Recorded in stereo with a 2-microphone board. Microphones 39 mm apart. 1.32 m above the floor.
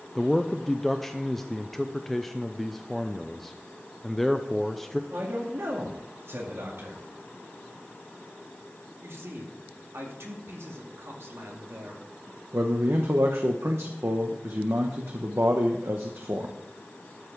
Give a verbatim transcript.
The work of deduction is the interpretation of these formulas, and therefore strict... I don't know, said the doctor. You see, I've two pieces of copse land there. Whether the intellectual principle is united to the body as its form.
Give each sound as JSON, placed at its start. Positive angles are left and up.
{"t": 0.1, "sound": "a man speaking", "side_deg": 5, "distance_m": 0.6}
{"t": 5.1, "sound": "a man speaking", "side_deg": -75, "distance_m": 2.0}
{"t": 9.0, "sound": "a man speaking", "side_deg": -90, "distance_m": 2.5}
{"t": 12.5, "sound": "a man speaking", "side_deg": -75, "distance_m": 1.0}